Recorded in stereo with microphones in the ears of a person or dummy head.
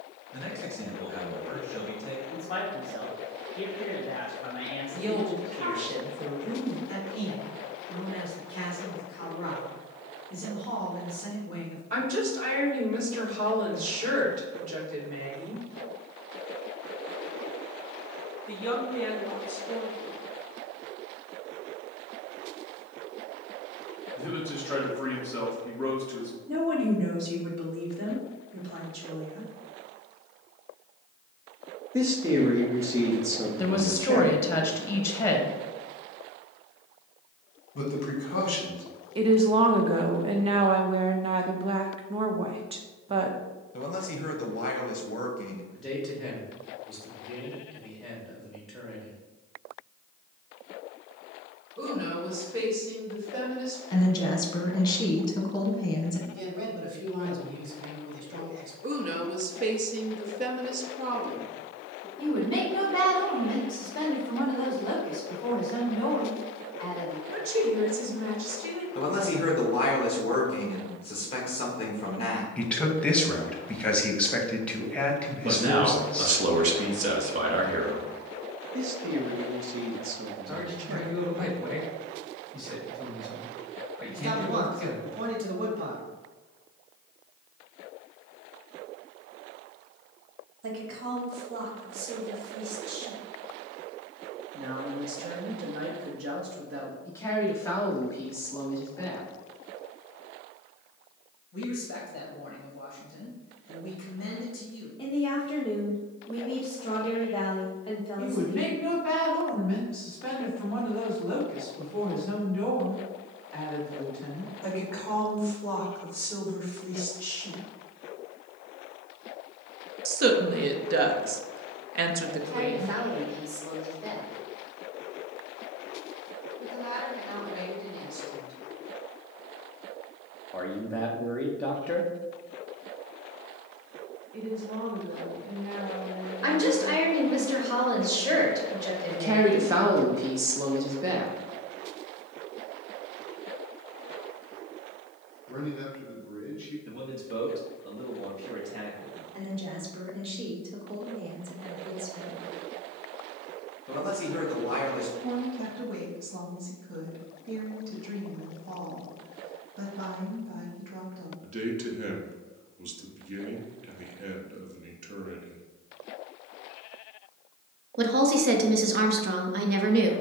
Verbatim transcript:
The next example, however, shall be taken. In spite of himself, he appeared asked by my aunt's the old passion for a room at inn, known as the Castle of Colorado, is in the hall in the Senate wing. I'm just ironing Mister Holland's shirt, objected Maggie. The young man wants to. Hippolytus tried to free himself. He rose to his. No one who knows you would believe them, replied Julia. This theory received some. There was a story attached to each head. But the precautions. It is long ago, and now I wear neither black nor white, but. So unless he heard the wireless working. The day to him was the beginning and the end of an eternity. Una was facing the feminist. And then Jasper and she took hold of hands. And read but a few lines when he was speaking with a strong expert. Una was facing the feminist problem. He would make no bad ornament suspended from one of those locusts before his own door. Adam. Don't you hear it's His Majesty? But unless he heard the wireless working and suspects something from that. He took this route because he expected to add to his but forces. Now, a slower speed satisfied our hero. This theory received some. Sorry, did you try to go to pipe way? He said, but you can't do once. Pointed to the woodpile. Like a calm flock of silver-faced sheep. Now, when his tournament, a knight could joust without. He carried a fowling piece slung at his back. We respect that warning of Washington, and we commend it to you. In the afternoon, we leave Strawberry Valley and fell asleep. He would make no bad ornament suspended from one of those locusts before his own door, added the lieutenant. Like a calm flock of silver-fleeced sheep. Certainly it does, answered the queen. Carried a fowling piece slung at his back. With the latter now waved an instrument. Are you that worried, Doctor? It is long ago, and now I'm just ironing Mister Holland's shirt, objected. He carried a fowling piece slung at his back. Running up to the bridge. The women's boat, a little more puritanical. And then Jasper and she took hold of hands and had a swim. But unless he heard the wireless. Horn kept awake as long as he could, fearing to dream of the fall. But by and by he dropped off. The day to him was the beginning and the end of an eternity. What Halsey said to Missus Armstrong, I never knew.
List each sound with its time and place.
0.3 s a man speaking: 15° right (ahead or behind), 1.5 m
2.3 s a man speaking: 35° left (ahead or behind), 0.8 m
4.9 s a woman speaking: 40° right (ahead or behind), 1.0 m
6.9 s a man speaking: 30° left (ahead or behind), 1.4 m
11.9 s a woman speaking: 45° right (ahead or behind), 1.7 m
18.5 s a woman speaking: 10° left (ahead or behind), 0.8 m
24.1 s a man speaking: 10° left (ahead or behind), 1.2 m
26.5 s a woman speaking: 50° right (ahead or behind), 1.5 m
31.9 s a man speaking: 15° right (ahead or behind), 0.8 m
33.6 s a woman speaking: 20° left (ahead or behind), 0.7 m
37.8 s a man speaking: 55° left (ahead or behind), 1.3 m
39.1 s a woman speaking: 35° right (ahead or behind), 0.6 m
43.7 s a man speaking: 45° left (ahead or behind), 0.7 m
45.7 s a man speaking: centre (ahead or behind), 1.4 m
51.8 s a woman speaking: 15° right (ahead or behind), 2 m
53.9 s a woman speaking: 25° left (ahead or behind), 0.9 m
56.3 s a man speaking: 55° right (ahead or behind), 1.9 m
58.8 s a woman speaking: 45° right (ahead or behind), 0.8 m
62.2 s a woman speaking: 25° left (ahead or behind), 1.9 m
67.3 s a woman speaking: 80° right, 1.1 m
69.0 s a man speaking: 30° left (ahead or behind), 1.2 m
72.6 s a man speaking: 10° left (ahead or behind), 0.8 m
75.4 s a man speaking: 45° right (ahead or behind), 0.7 m
78.7 s a man speaking: 75° right (ahead or behind), 0.7 m
80.5 s a man speaking: 5° right (ahead or behind), 1.5 m
84.1 s a man speaking: 45° right (ahead or behind), 0.6 m
90.6 s a woman speaking: 65° right (ahead or behind), 1.5 m
94.5 s a man speaking: 55° right (ahead or behind), 0.8 m
97.0 s a woman speaking: 10° left (ahead or behind), 1.2 m
101.5 s a man speaking: 50° left (ahead or behind), 1.2 m
105.0 s a woman speaking: 30° left (ahead or behind), 0.9 m
108.2 s a woman speaking: 5° left (ahead or behind), 1.4 m
114.6 s a woman speaking: 10° left (ahead or behind), 1.7 m
120.0 s a woman speaking: 50° right (ahead or behind), 0.7 m
122.4 s a woman speaking: 20° right (ahead or behind), 1.0 m
126.6 s a woman speaking: 25° right (ahead or behind), 1.1 m
130.5 s a man speaking: 5° left (ahead or behind), 0.6 m
134.3 s a woman speaking: 50° right (ahead or behind), 0.6 m
136.4 s a woman speaking: 20° right (ahead or behind), 1.4 m
139.1 s a woman speaking: 15° right (ahead or behind), 0.5 m
145.5 s a man speaking: 30° left (ahead or behind), 1.4 m
146.8 s a man speaking: 40° right (ahead or behind), 1.2 m
149.3 s a woman speaking: 30° right (ahead or behind), 0.9 m
153.9 s a man speaking: 30° left (ahead or behind), 1.8 m
155.2 s a woman speaking: 65° right (ahead or behind), 1.5 m
161.4 s a man speaking: 40° right (ahead or behind), 0.8 m
168.0 s a woman speaking: 55° right (ahead or behind), 0.7 m